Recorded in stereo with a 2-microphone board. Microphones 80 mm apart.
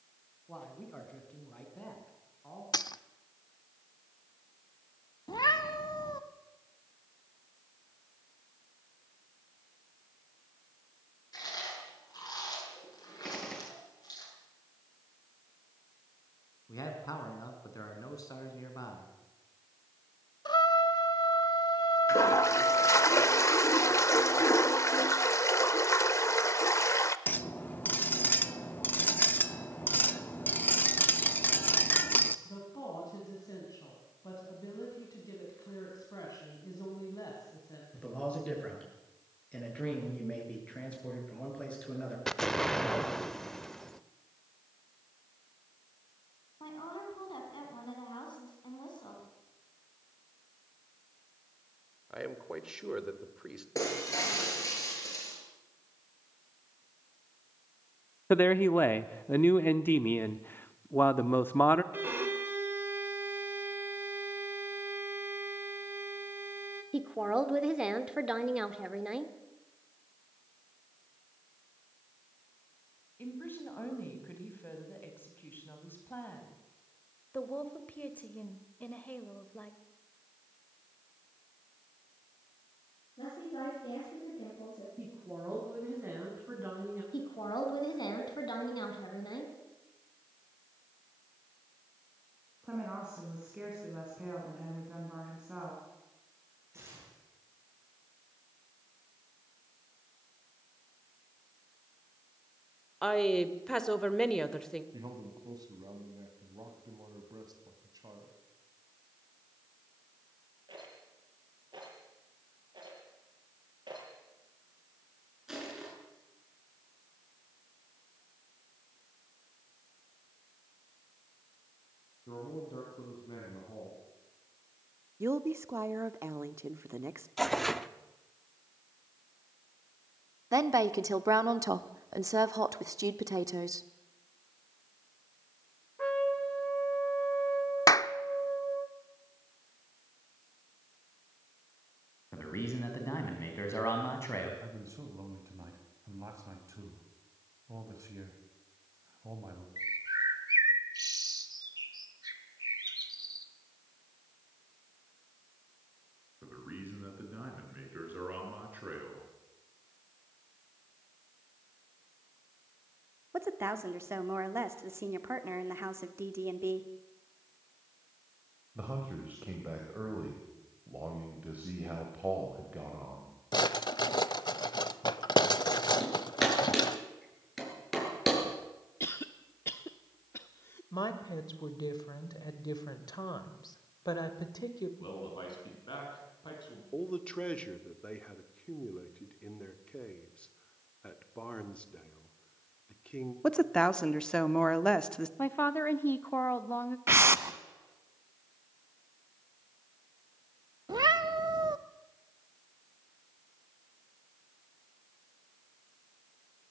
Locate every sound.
0.5 s a man speaking: 15° left (ahead or behind), 4.5 m; by 2.6 s 20° left (ahead or behind), 5.5 m
2.7 s a dropped coin: 55° left (ahead or behind), 0.5 m
5.3 s a cat meowing: 65° left (ahead or behind), 1.1 m
11.3 s chewing: 55° left (ahead or behind), 8 m
13.2 s a gunshot: 5° left (ahead or behind), 3 m
16.7 s a man speaking: 50° left (ahead or behind), 4 m
20.4 s a trumpet: 65° left (ahead or behind), 0.8 m
22.1 s a toilet flushing: 40° left (ahead or behind), 0.6 m
27.3 s a clink: 25° left (ahead or behind), 0.6 m
32.5 s a woman speaking: 50° left (ahead or behind), 4.5 m
37.9 s a man speaking: 15° left (ahead or behind), 7.5 m
42.3 s an explosion: 5° left (ahead or behind), 0.8 m
46.6 s a woman speaking: 80° left, 5.5 m
52.1 s a man speaking: 10° right (ahead or behind), 1.8 m
53.8 s breaking glass: 45° left (ahead or behind), 6.5 m
58.3 s a man speaking: 25° left (ahead or behind), 0.7 m
61.9 s a violin: 30° right (ahead or behind), 1.8 m
66.9 s a woman speaking: 10° right (ahead or behind), 1.4 m
73.2 s a woman speaking: 25° left (ahead or behind), 4 m
77.3 s a woman speaking: 20° left (ahead or behind), 2 m
83.2 s a woman speaking: 85° left, 9 m
85.0 s a woman speaking: 20° right (ahead or behind), 5.5 m
87.1 s a woman speaking: 65° left (ahead or behind), 4.5 m
92.6 s a woman speaking: 10° right (ahead or behind), 5.5 m
96.7 s tearing paper: 35° right (ahead or behind), 9.5 m
103.0 s a woman speaking: 10° left (ahead or behind), 1.6 m
104.9 s a man speaking: 55° right (ahead or behind), 3 m
110.7 s a rattle: 75° right (ahead or behind), 7 m
115.5 s crushing: 5° right (ahead or behind), 7.5 m
122.3 s a man speaking: 75° left (ahead or behind), 4 m
125.2 s a woman speaking: 35° right (ahead or behind), 0.8 m
127.4 s tearing paper: 5° left (ahead or behind), 0.8 m
130.5 s a woman speaking: 45° right (ahead or behind), 0.9 m
136.0 s a trumpet: 15° left (ahead or behind), 1.4 m
137.9 s a clap: 50° left (ahead or behind), 0.6 m
142.3 s a man speaking: 35° left (ahead or behind), 4 m
144.6 s a man speaking: 40° right (ahead or behind), 2.5 m
149.8 s a bird: 55° right (ahead or behind), 1.6 m
156.4 s a man speaking: 25° right (ahead or behind), 6 m
163.3 s a woman speaking: 30° right (ahead or behind), 1.3 m
168.8 s a man speaking: 20° right (ahead or behind), 3 m
173.5 s a drawer: 65° left (ahead or behind), 0.6 m
176.0 s hammering: centre (ahead or behind), 6 m
179.0 s a cough: 30° left (ahead or behind), 0.8 m
180.9 s a woman speaking: 60° left (ahead or behind), 2.0 m
185.0 s a man speaking: 75° left (ahead or behind), 6.5 m
186.9 s a man speaking: 15° left (ahead or behind), 1.5 m
193.4 s a woman speaking: 10° left (ahead or behind), 0.8 m
195.4 s a woman speaking: 30° left (ahead or behind), 0.9 m
197.1 s a whoosh: 35° right (ahead or behind), 0.7 m
200.9 s a cat meowing: 60° right (ahead or behind), 0.7 m